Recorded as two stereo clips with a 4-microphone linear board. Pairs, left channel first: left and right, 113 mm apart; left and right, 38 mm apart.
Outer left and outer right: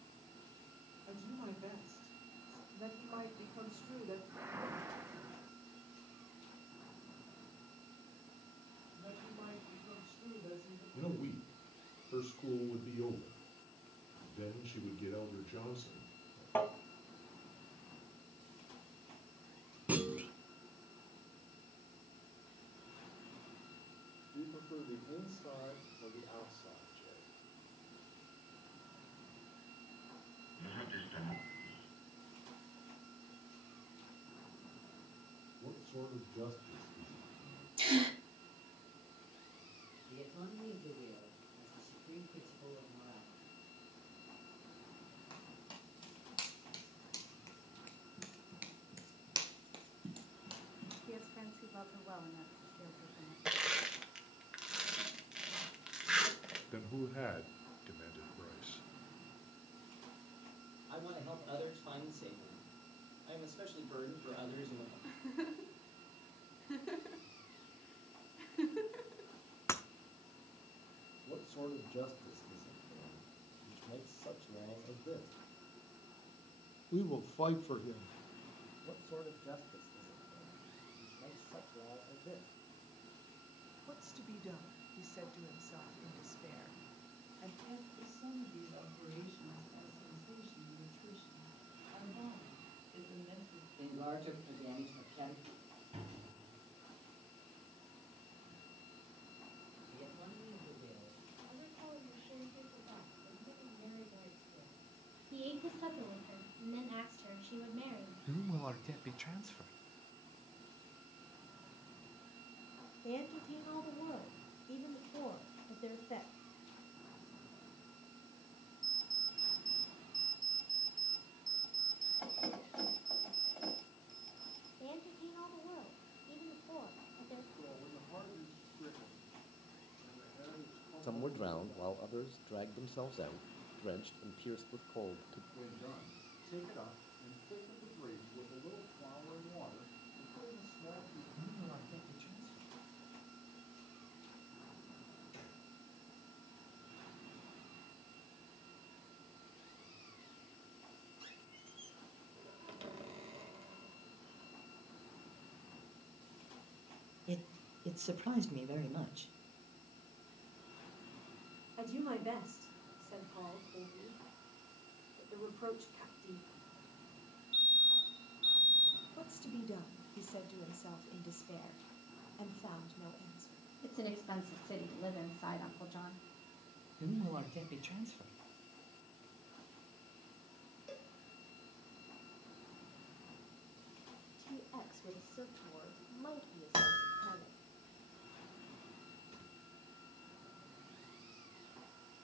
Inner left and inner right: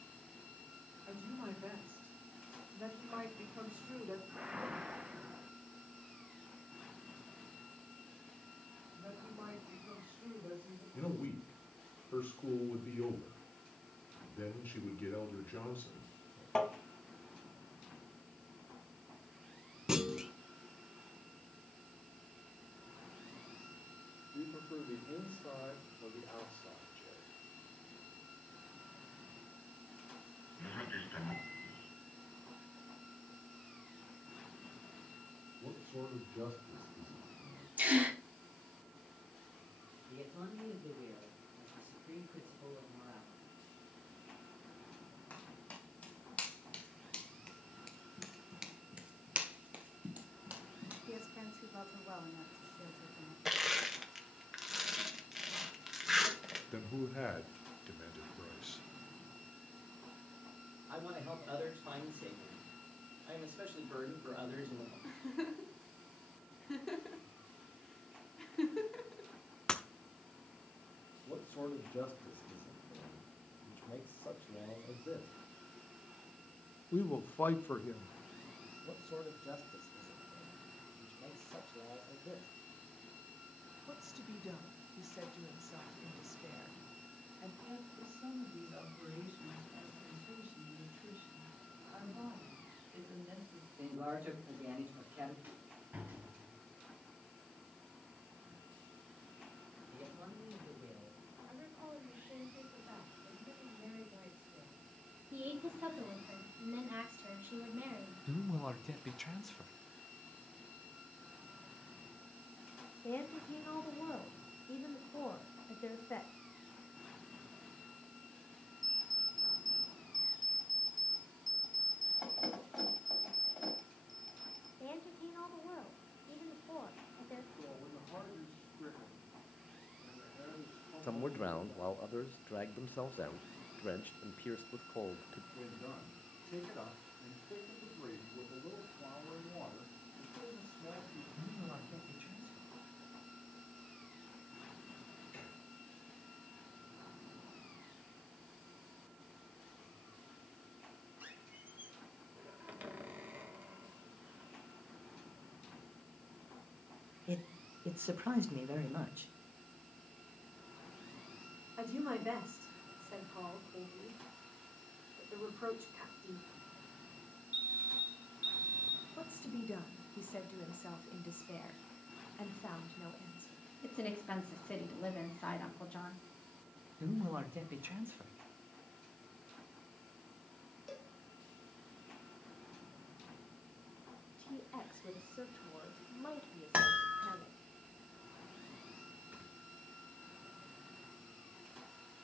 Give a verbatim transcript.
I do my best. That it might become true that that it might become true that in a week her school would be over. Then she would get Elder Johnson. Do you prefer the inside or the outside, Jay? What sort of justice is it? The economy of video as the supreme principle of morality. He has friends who love her well enough to shield her from it. Then who had? Demanded Bryce. I want to help others find the sacred. I am especially burdened for others in the world. What sort of justice is it, then, which makes such laws as this? We will fight for him. What sort of justice is it, then, which makes such laws as this? What's to be done? He said to himself in despair. And yet, for some of these operations, as sensation and nutrition, our body is a necessary. Enlarged advantage of category. The economy of the will. I recall in the show Paperback, wasn't it a married life story? He ate his supper with her, and then asked her if she would marry. When will our debt be transferred? They entertain all the world, even the poor, at their fetes. They entertain all the world, even the poor, at their fetes. For when the heart is stricken, and the head is humbled. Some were drowned, while others dragged themselves out, drenched and pierced with cold. To when done, take it up and thicken the gravy with a little flour and water, and put in a small piece. When will our debt be transferred? It, it surprised me very much. I do my best, said Paul coldly, but the reproach cut deep. What's to be done, he said to himself in despair, and found no answer. It's an expensive city to live in, sighed Uncle John. When will our debt be transferred? T X with a search warrant might be a source of panic.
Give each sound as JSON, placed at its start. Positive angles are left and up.
{"t": 1.1, "sound": "a woman speaking", "side_deg": -65, "distance_m": 2.0}
{"t": 2.7, "sound": "a woman speaking", "side_deg": -60, "distance_m": 3.0}
{"t": 4.3, "sound": "a whoosh", "side_deg": -20, "distance_m": 0.6}
{"t": 9.0, "sound": "a woman speaking", "side_deg": -55, "distance_m": 3.5}
{"t": 10.9, "sound": "a man speaking", "side_deg": 65, "distance_m": 3.0}
{"t": 16.6, "sound": "tapping", "side_deg": 20, "distance_m": 1.3}
{"t": 19.9, "sound": "a clunk", "side_deg": -15, "distance_m": 0.5}
{"t": 24.3, "sound": "a man speaking", "side_deg": 55, "distance_m": 3.5}
{"t": 30.6, "sound": "a man speaking", "side_deg": 75, "distance_m": 4.0}
{"t": 35.6, "sound": "a man speaking", "side_deg": -75, "distance_m": 4.5}
{"t": 37.8, "sound": "a gasp", "side_deg": -50, "distance_m": 1.3}
{"t": 40.0, "sound": "a man speaking", "side_deg": -65, "distance_m": 4.5}
{"t": 45.3, "sound": "footsteps", "side_deg": 50, "distance_m": 3.0}
{"t": 51.1, "sound": "a woman speaking", "side_deg": -10, "distance_m": 1.5}
{"t": 53.5, "sound": "crushing", "side_deg": -5, "distance_m": 1.3}
{"t": 56.7, "sound": "a man speaking", "side_deg": 10, "distance_m": 1.1}
{"t": 60.9, "sound": "a man speaking", "side_deg": -70, "distance_m": 4.5}
{"t": 65.0, "sound": "a giggle", "side_deg": 5, "distance_m": 1.4}
{"t": 69.7, "sound": "breaking glass", "side_deg": 25, "distance_m": 0.6}
{"t": 71.3, "sound": "a man speaking", "side_deg": 60, "distance_m": 1.5}
{"t": 76.9, "sound": "a man speaking", "side_deg": 65, "distance_m": 0.7}
{"t": 78.8, "sound": "a man speaking", "side_deg": 15, "distance_m": 1.4}
{"t": 83.9, "sound": "a woman speaking", "side_deg": -5, "distance_m": 1.4}
{"t": 87.6, "sound": "a woman speaking", "side_deg": -90, "distance_m": 5.0}
{"t": 93.8, "sound": "a man speaking", "side_deg": -75, "distance_m": 6.0}
{"t": 95.4, "sound": "a rattle", "side_deg": -70, "distance_m": 3.0}
{"t": 99.9, "sound": "a man speaking", "side_deg": -80, "distance_m": 5.5}
{"t": 101.5, "sound": "a woman speaking", "side_deg": -75, "distance_m": 5.0}
{"t": 105.3, "sound": "a woman speaking", "side_deg": -75, "distance_m": 2.5}
{"t": 108.3, "sound": "a man speaking", "side_deg": 5, "distance_m": 0.7}
{"t": 113.0, "sound": "a woman speaking", "side_deg": 75, "distance_m": 1.1}
{"t": 118.8, "sound": "an alarm clock", "side_deg": 0, "distance_m": 1.7}
{"t": 124.8, "sound": "a woman speaking", "side_deg": 55, "distance_m": 1.2}
{"t": 127.6, "sound": "a man speaking", "side_deg": 35, "distance_m": 2.5}
{"t": 131.0, "sound": "a man speaking", "side_deg": 50, "distance_m": 0.5}
{"t": 135.5, "sound": "a man speaking", "side_deg": 40, "distance_m": 2.5}
{"t": 141.4, "sound": "a man speaking", "side_deg": -60, "distance_m": 4.5}
{"t": 145.3, "sound": "a gunshot", "side_deg": 65, "distance_m": 3.5}
{"t": 151.2, "sound": "a squeak", "side_deg": -55, "distance_m": 1.2}
{"t": 157.3, "sound": "a man speaking", "side_deg": -75, "distance_m": 0.9}
{"t": 161.8, "sound": "a woman speaking", "side_deg": -80, "distance_m": 3.0}
{"t": 167.5, "sound": "a fire alarm", "side_deg": -70, "distance_m": 4.5}
{"t": 169.2, "sound": "a woman speaking", "side_deg": 55, "distance_m": 1.2}
{"t": 173.8, "sound": "a woman speaking", "side_deg": 40, "distance_m": 2.0}
{"t": 177.0, "sound": "a man speaking", "side_deg": -80, "distance_m": 1.1}
{"t": 180.9, "sound": "a cowbell", "side_deg": 5, "distance_m": 1.0}
{"t": 184.4, "sound": "a woman speaking", "side_deg": 40, "distance_m": 1.5}
{"t": 186.7, "sound": "a chime", "side_deg": -50, "distance_m": 2.0}
{"t": 189.3, "sound": "snoring", "side_deg": -80, "distance_m": 5.0}